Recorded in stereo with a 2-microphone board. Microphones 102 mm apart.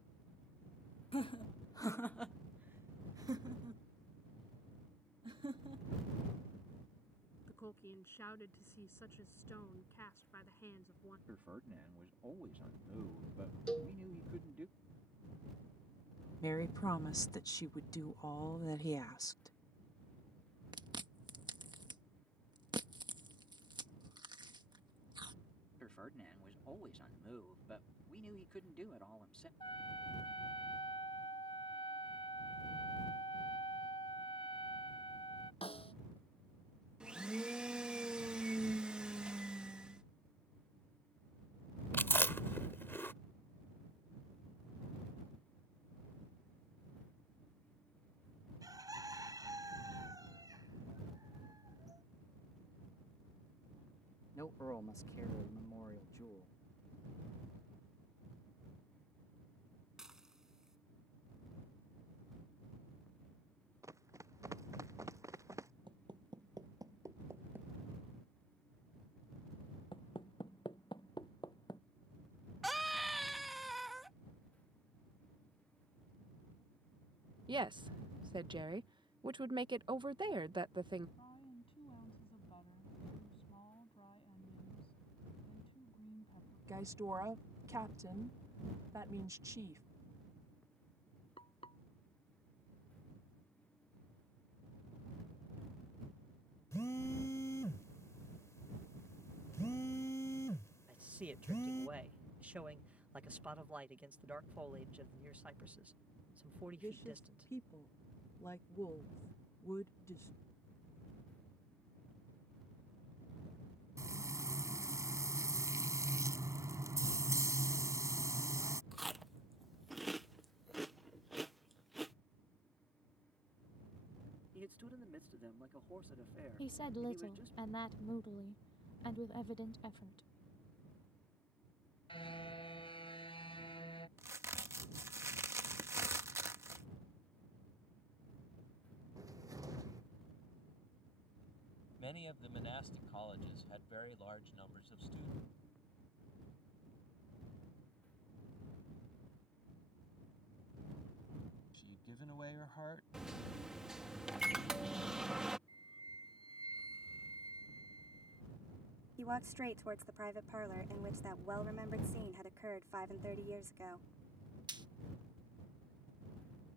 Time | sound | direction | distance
1.1 | laughter | 65° left (ahead or behind) | ?
7.5 | a woman speaking | 25° left (ahead or behind) | ?
11.3 | a man speaking | 15° right (ahead or behind) | ?
13.7 | a cowbell | 10° left (ahead or behind) | ?
16.4 | a woman speaking | 35° left (ahead or behind) | ?
20.7 | chewing | 50° right (ahead or behind) | ?
25.8 | a man speaking | 10° left (ahead or behind) | ?
29.6 | a trumpet | 60° left (ahead or behind) | ?
35.6 | a snare drum | 65° left (ahead or behind) | ?
37.0 | a blender | 10° right (ahead or behind) | ?
41.9 | chewing | 20° left (ahead or behind) | ?
48.6 | a bird | 35° right (ahead or behind) | ?
54.4 | a man speaking | 30° left (ahead or behind) | ?
60.0 | dishes clattering | 5° right (ahead or behind) | ?
63.8 | running footsteps | 30° right (ahead or behind) | ?
65.9 | footsteps | 50° right (ahead or behind) | ?
69.9 | footsteps | 55° left (ahead or behind) | ?
72.6 | a scream | centre (ahead or behind) | ?
77.5 | a woman speaking | 50° right (ahead or behind) | ?
81.2 | a woman speaking | 65° left (ahead or behind) | ?
86.7 | a woman speaking | 30° right (ahead or behind) | ?
91.4 | frying | 65° left (ahead or behind) | ?
96.7 | a phone buzzing | 30° left (ahead or behind) | ?
100.9 | a man speaking | 15° right (ahead or behind) | ?
106.8 | a woman speaking | 30° left (ahead or behind) | ?
114.0 | frying | 30° right (ahead or behind) | ?
118.9 | chewing | centre (ahead or behind) | ?
124.5 | a man speaking | 15° right (ahead or behind) | ?
126.6 | a woman speaking | 55° left (ahead or behind) | ?
132.1 | a car horn | 60° left (ahead or behind) | ?
134.2 | a crack | 30° right (ahead or behind) | ?
139.2 | a cupboard door | 35° right (ahead or behind) | ?
142.0 | a man speaking | 65° left (ahead or behind) | ?
151.7 | a man speaking | 50° left (ahead or behind) | ?
153.1 | a microwave | 5° right (ahead or behind) | ?
155.7 | a flute | 70° left (ahead or behind) | ?
159.2 | a woman speaking | 30° right (ahead or behind) | ?
164.7 | frying | 45° right (ahead or behind) | ?